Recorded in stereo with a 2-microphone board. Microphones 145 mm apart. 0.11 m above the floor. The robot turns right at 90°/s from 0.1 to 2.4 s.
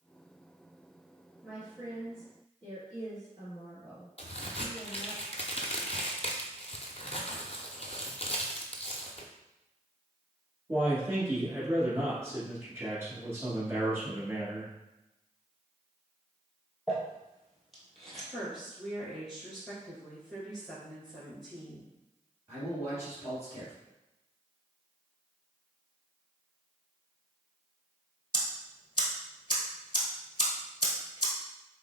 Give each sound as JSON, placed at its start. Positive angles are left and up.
{"t": 1.4, "sound": "a woman speaking", "side_deg": -5, "distance_m": 1.9}
{"t": 4.2, "sound": "a crack", "side_deg": 50, "distance_m": 0.7}
{"t": 10.7, "sound": "a man speaking", "side_deg": -20, "distance_m": 1.5}
{"t": 16.9, "sound": "crumpling", "side_deg": 0, "distance_m": 1.6}
{"t": 18.3, "sound": "a woman speaking", "side_deg": 5, "distance_m": 1.8}
{"t": 22.5, "sound": "a man speaking", "side_deg": -20, "distance_m": 1.8}
{"t": 28.3, "sound": "ticking", "side_deg": 40, "distance_m": 1.0}